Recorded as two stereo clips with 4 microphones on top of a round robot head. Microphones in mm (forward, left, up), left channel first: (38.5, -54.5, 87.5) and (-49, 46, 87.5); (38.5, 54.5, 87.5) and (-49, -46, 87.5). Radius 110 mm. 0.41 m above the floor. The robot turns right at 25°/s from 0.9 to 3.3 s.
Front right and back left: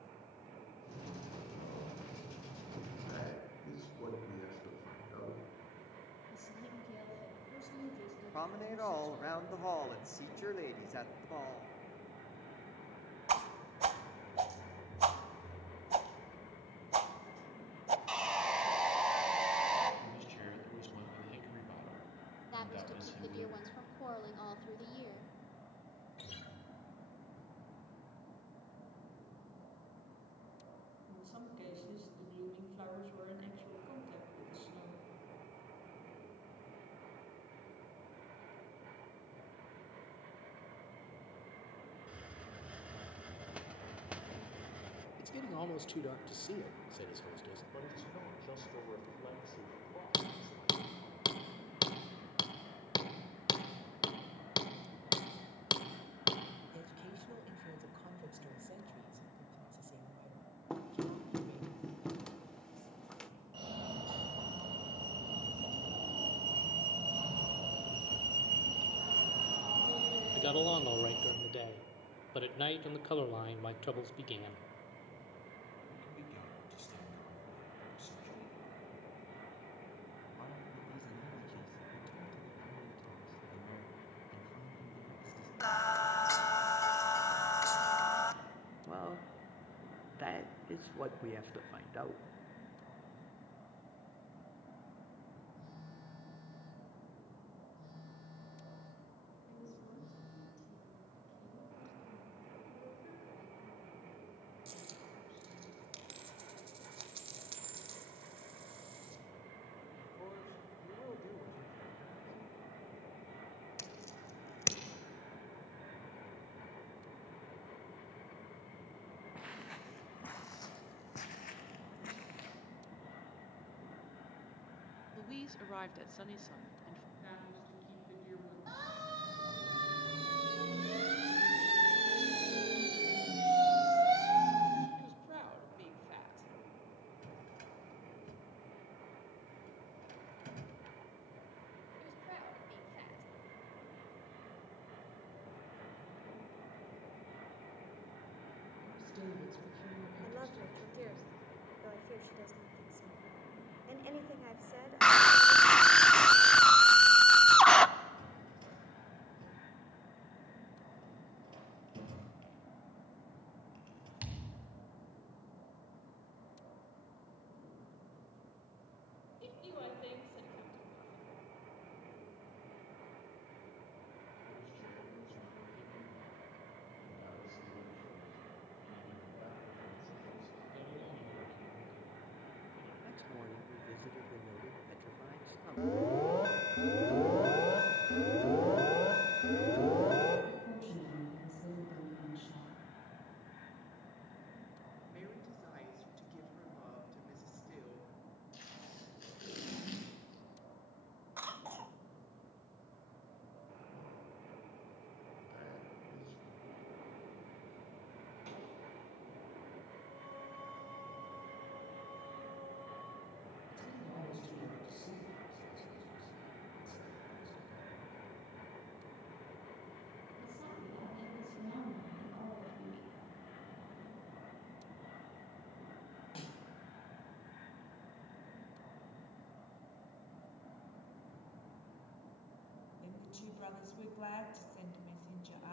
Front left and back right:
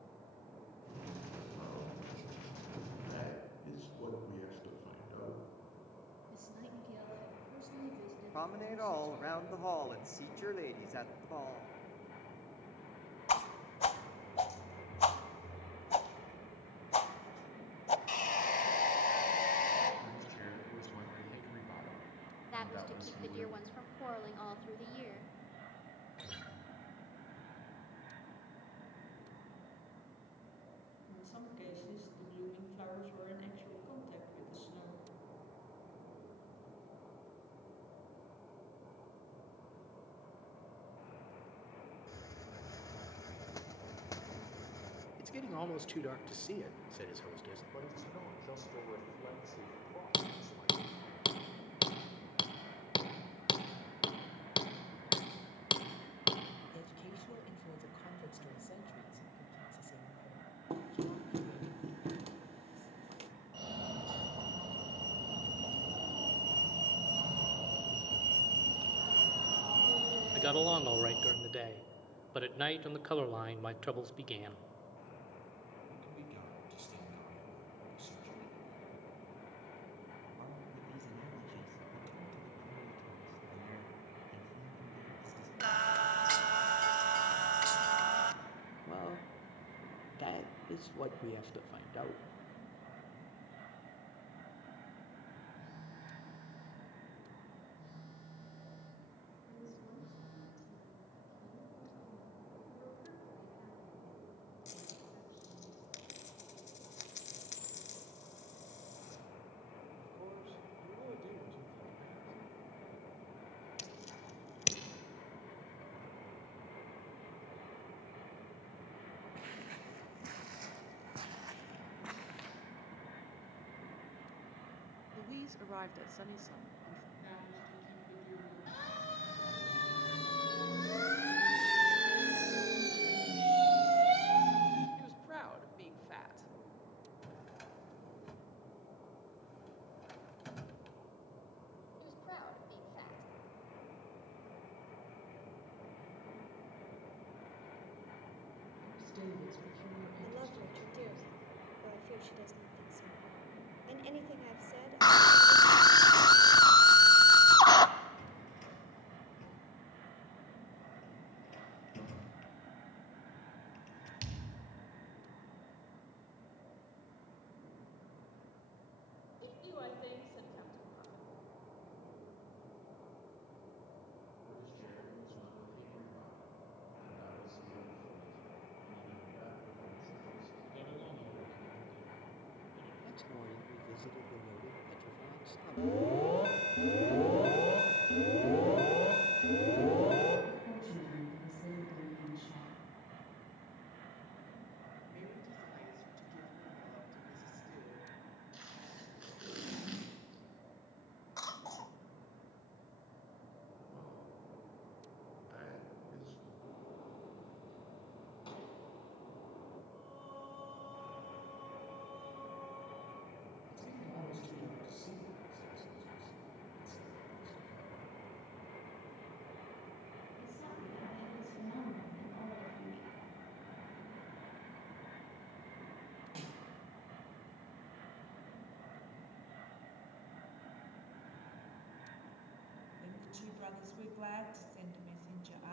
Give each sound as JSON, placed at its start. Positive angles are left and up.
{"t": 1.5, "sound": "a man speaking", "azimuth_deg": -35, "distance_m": 5.5}
{"t": 6.3, "sound": "a woman speaking", "azimuth_deg": -115, "distance_m": 7.5}
{"t": 8.3, "sound": "a woman speaking", "azimuth_deg": -5, "distance_m": 1.3}
{"t": 13.3, "sound": "a whoosh", "azimuth_deg": 90, "distance_m": 0.6}
{"t": 18.1, "sound": "sawing", "azimuth_deg": 45, "distance_m": 2.0}
{"t": 20.0, "sound": "a man speaking", "azimuth_deg": -20, "distance_m": 3.5}
{"t": 22.5, "sound": "a woman speaking", "azimuth_deg": -25, "distance_m": 1.6}
{"t": 26.2, "sound": "a guitar", "azimuth_deg": -50, "distance_m": 2.0}
{"t": 31.1, "sound": "a woman speaking", "azimuth_deg": 85, "distance_m": 4.5}
{"t": 42.1, "sound": "a hiss", "azimuth_deg": 60, "distance_m": 0.9}
{"t": 45.2, "sound": "a man speaking", "azimuth_deg": -30, "distance_m": 1.1}
{"t": 47.7, "sound": "a man speaking", "azimuth_deg": -10, "distance_m": 1.9}
{"t": 50.1, "sound": "hammering", "azimuth_deg": 0, "distance_m": 1.8}
{"t": 56.7, "sound": "a woman speaking", "azimuth_deg": 90, "distance_m": 2.0}
{"t": 60.7, "sound": "knocking", "azimuth_deg": -130, "distance_m": 1.5}
{"t": 63.5, "sound": "a fire alarm", "azimuth_deg": 180, "distance_m": 5.0}
{"t": 70.3, "sound": "a man speaking", "azimuth_deg": -50, "distance_m": 1.1}
{"t": 75.9, "sound": "a man speaking", "azimuth_deg": -90, "distance_m": 5.0}
{"t": 80.4, "sound": "a man speaking", "azimuth_deg": -100, "distance_m": 3.0}
{"t": 85.6, "sound": "singing", "azimuth_deg": -115, "distance_m": 0.8}
{"t": 88.9, "sound": "a man speaking", "azimuth_deg": 60, "distance_m": 1.0}
{"t": 95.6, "sound": "a phone buzzing", "azimuth_deg": 5, "distance_m": 9.0}
{"t": 99.5, "sound": "a woman speaking", "azimuth_deg": -20, "distance_m": 8.5}
{"t": 104.7, "sound": "a dropped coin", "azimuth_deg": 80, "distance_m": 1.2}
{"t": 110.0, "sound": "a man speaking", "azimuth_deg": -115, "distance_m": 1.9}
{"t": 113.8, "sound": "scissors", "azimuth_deg": 20, "distance_m": 1.6}
{"t": 119.3, "sound": "footsteps", "azimuth_deg": -150, "distance_m": 2.0}
{"t": 125.2, "sound": "a woman speaking", "azimuth_deg": -120, "distance_m": 0.8}
{"t": 127.2, "sound": "a woman speaking", "azimuth_deg": 30, "distance_m": 6.5}
{"t": 128.7, "sound": "a siren", "azimuth_deg": 70, "distance_m": 3.0}
{"t": 135.0, "sound": "a woman speaking", "azimuth_deg": 140, "distance_m": 2.0}
{"t": 137.2, "sound": "a drawer", "azimuth_deg": 140, "distance_m": 1.5}
{"t": 142.0, "sound": "a woman speaking", "azimuth_deg": 105, "distance_m": 2.5}
{"t": 148.8, "sound": "a woman speaking", "azimuth_deg": 180, "distance_m": 2.5}
{"t": 150.2, "sound": "a woman speaking", "azimuth_deg": -160, "distance_m": 1.5}
{"t": 155.0, "sound": "a scream", "azimuth_deg": 30, "distance_m": 0.9}
{"t": 158.2, "sound": "a drawer", "azimuth_deg": 75, "distance_m": 4.0}
{"t": 164.2, "sound": "a thud", "azimuth_deg": -150, "distance_m": 1.6}
{"t": 169.4, "sound": "a woman speaking", "azimuth_deg": -10, "distance_m": 2.5}
{"t": 174.4, "sound": "a man speaking", "azimuth_deg": -15, "distance_m": 9.5}
{"t": 180.6, "sound": "a man speaking", "azimuth_deg": 85, "distance_m": 8.5}
{"t": 183.0, "sound": "a man speaking", "azimuth_deg": 60, "distance_m": 1.1}
{"t": 185.8, "sound": "an alarm", "azimuth_deg": 10, "distance_m": 3.0}
{"t": 190.5, "sound": "a woman speaking", "azimuth_deg": -10, "distance_m": 4.0}
{"t": 195.1, "sound": "a woman speaking", "azimuth_deg": -145, "distance_m": 6.0}
{"t": 198.5, "sound": "tape being pulled", "azimuth_deg": -50, "distance_m": 7.0}
{"t": 201.4, "sound": "a cough", "azimuth_deg": 75, "distance_m": 0.8}
{"t": 203.9, "sound": "a man speaking", "azimuth_deg": -40, "distance_m": 6.5}
{"t": 206.6, "sound": "a gunshot", "azimuth_deg": 100, "distance_m": 3.5}
{"t": 209.9, "sound": "singing", "azimuth_deg": -35, "distance_m": 6.0}
{"t": 213.7, "sound": "a man speaking", "azimuth_deg": 5, "distance_m": 8.5}
{"t": 220.4, "sound": "a woman speaking", "azimuth_deg": 85, "distance_m": 5.0}
{"t": 226.3, "sound": "a snare drum", "azimuth_deg": -90, "distance_m": 3.5}
{"t": 233.0, "sound": "a woman speaking", "azimuth_deg": -90, "distance_m": 3.0}